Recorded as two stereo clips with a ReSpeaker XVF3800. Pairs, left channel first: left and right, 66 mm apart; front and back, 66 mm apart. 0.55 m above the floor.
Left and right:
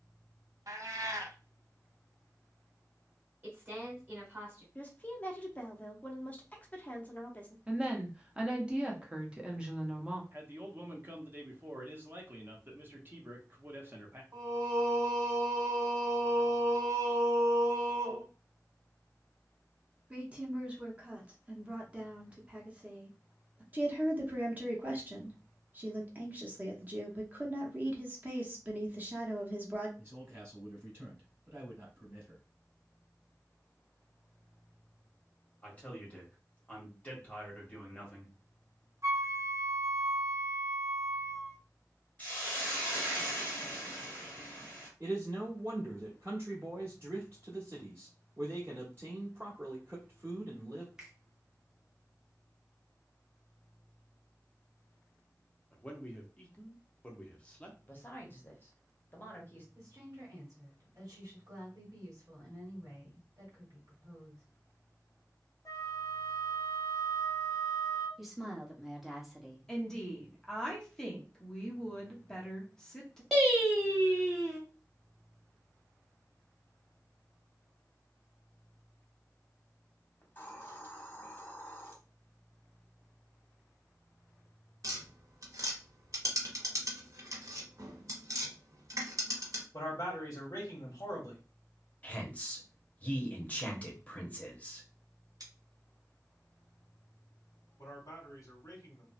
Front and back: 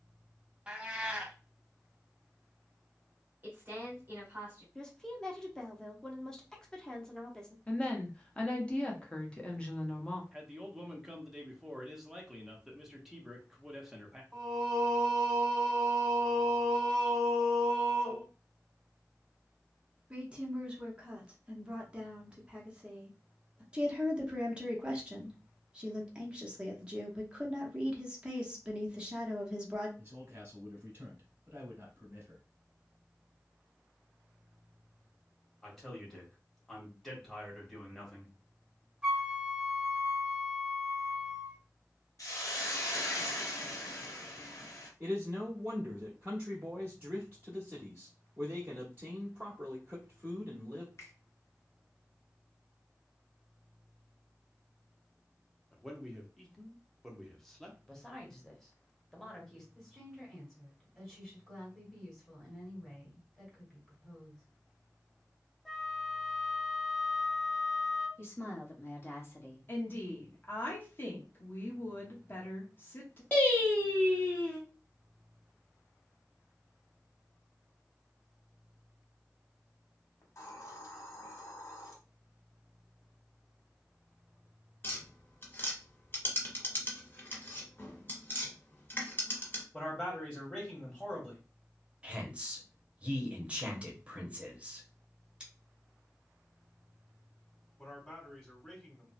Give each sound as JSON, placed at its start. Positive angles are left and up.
{"t": 0.7, "sound": "a cat meowing", "azimuth_deg": -105, "distance_m": 0.6}
{"t": 3.4, "sound": "a woman speaking", "azimuth_deg": -135, "distance_m": 1.5}
{"t": 4.8, "sound": "a woman speaking", "azimuth_deg": 70, "distance_m": 0.6}
{"t": 7.7, "sound": "a woman speaking", "azimuth_deg": -45, "distance_m": 0.7}
{"t": 10.3, "sound": "a man speaking", "azimuth_deg": -100, "distance_m": 0.7}
{"t": 14.3, "sound": "singing", "azimuth_deg": -90, "distance_m": 1.7}
{"t": 20.1, "sound": "a woman speaking", "azimuth_deg": -135, "distance_m": 0.8}
{"t": 23.7, "sound": "a woman speaking", "azimuth_deg": -125, "distance_m": 0.8}
{"t": 30.0, "sound": "a man speaking", "azimuth_deg": -130, "distance_m": 1.4}
{"t": 35.6, "sound": "a man speaking", "azimuth_deg": 80, "distance_m": 1.3}
{"t": 39.0, "sound": "a flute", "azimuth_deg": -110, "distance_m": 0.7}
{"t": 42.2, "sound": "a hiss", "azimuth_deg": 25, "distance_m": 1.2}
{"t": 45.0, "sound": "a man speaking", "azimuth_deg": -125, "distance_m": 1.2}
{"t": 51.0, "sound": "a finger snap", "azimuth_deg": -15, "distance_m": 0.9}
{"t": 55.7, "sound": "a man speaking", "azimuth_deg": 80, "distance_m": 0.7}
{"t": 57.9, "sound": "a woman speaking", "azimuth_deg": 80, "distance_m": 1.0}
{"t": 59.8, "sound": "a woman speaking", "azimuth_deg": -100, "distance_m": 1.5}
{"t": 65.7, "sound": "a flute", "azimuth_deg": 85, "distance_m": 0.6}
{"t": 68.2, "sound": "a woman speaking", "azimuth_deg": -5, "distance_m": 1.0}
{"t": 69.7, "sound": "a woman speaking", "azimuth_deg": 20, "distance_m": 0.9}
{"t": 73.3, "sound": "singing", "azimuth_deg": 10, "distance_m": 1.3}
{"t": 80.2, "sound": "a hiss", "azimuth_deg": 30, "distance_m": 0.9}
{"t": 84.8, "sound": "tapping", "azimuth_deg": -55, "distance_m": 1.0}
{"t": 89.7, "sound": "a man speaking", "azimuth_deg": 80, "distance_m": 0.9}
{"t": 92.0, "sound": "a woman speaking", "azimuth_deg": 135, "distance_m": 0.7}
{"t": 95.4, "sound": "scissors", "azimuth_deg": -105, "distance_m": 1.2}
{"t": 97.8, "sound": "a man speaking", "azimuth_deg": 70, "distance_m": 1.2}